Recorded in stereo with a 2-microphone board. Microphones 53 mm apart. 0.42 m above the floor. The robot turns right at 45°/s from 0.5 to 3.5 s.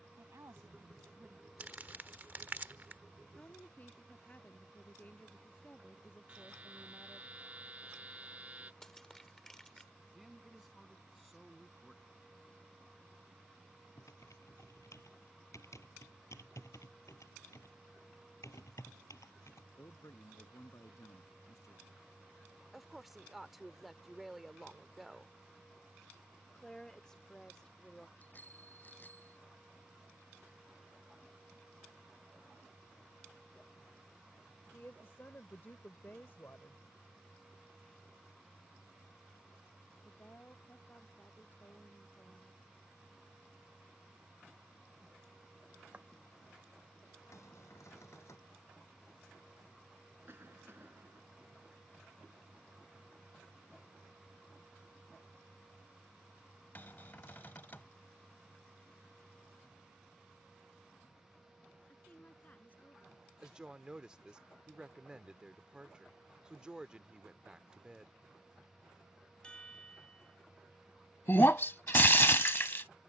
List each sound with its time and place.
0.2 s a woman speaking: 65° right; by 1.5 s 20° right
1.6 s crumpling: 30° right (ahead or behind)
3.4 s a woman speaking: 25° left (ahead or behind); by 7.3 s 30° left (ahead or behind)
6.3 s a buzzer: 30° right (ahead or behind)
8.8 s crushing: 10° left (ahead or behind)
10.1 s a man speaking: centre (ahead or behind)
14.0 s typing on a keyboard: 75° left (ahead or behind)
19.8 s a man speaking: 75° left (ahead or behind)
22.7 s a woman speaking: 5° right (ahead or behind)
26.5 s a woman speaking: 10° left (ahead or behind)
28.2 s a bicycle bell: 35° left (ahead or behind)
34.7 s a woman speaking: 45° left (ahead or behind)
40.0 s a woman speaking: 40° left (ahead or behind)
45.9 s footsteps: 25° right (ahead or behind)
47.3 s a cupboard door: 65° left (ahead or behind)
50.3 s a cough: 50° right (ahead or behind)
56.8 s a cupboard door: 40° left (ahead or behind)
61.9 s a woman speaking: 35° left (ahead or behind)
63.4 s a woman speaking: 20° right (ahead or behind)
69.4 s a chime: 20° left (ahead or behind)
71.3 s breaking glass: 45° left (ahead or behind)